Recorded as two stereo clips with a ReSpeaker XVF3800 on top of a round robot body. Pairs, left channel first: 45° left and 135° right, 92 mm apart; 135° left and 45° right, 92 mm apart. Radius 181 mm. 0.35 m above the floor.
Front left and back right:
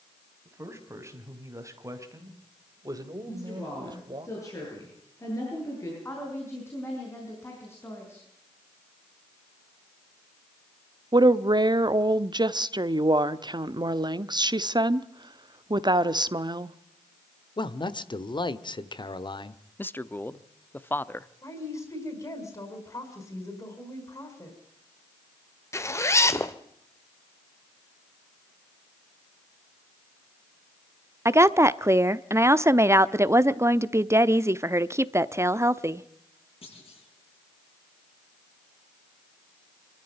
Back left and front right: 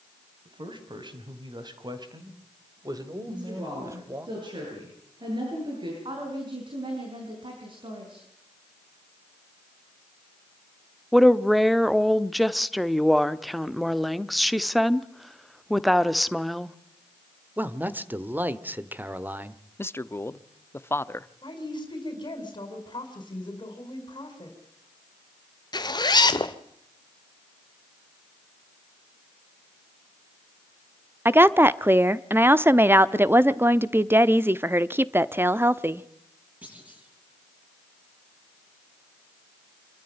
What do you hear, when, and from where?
0.5 s a man speaking: 75° right, 4.5 m; by 4.3 s 100° right, 2.5 m
3.3 s a woman speaking: 10° right, 8.5 m
6.0 s a woman speaking: 20° right, 5.5 m
11.1 s a woman speaking: 135° right, 1.2 m
17.6 s a man speaking: 25° left, 1.4 m
19.8 s a man speaking: 95° left, 1.1 m
21.4 s a woman speaking: 95° left, 4.5 m
25.7 s a zipper: 105° left, 1.6 m
31.2 s a woman speaking: 95° right, 1.0 m
36.6 s a clunk: 30° left, 10 m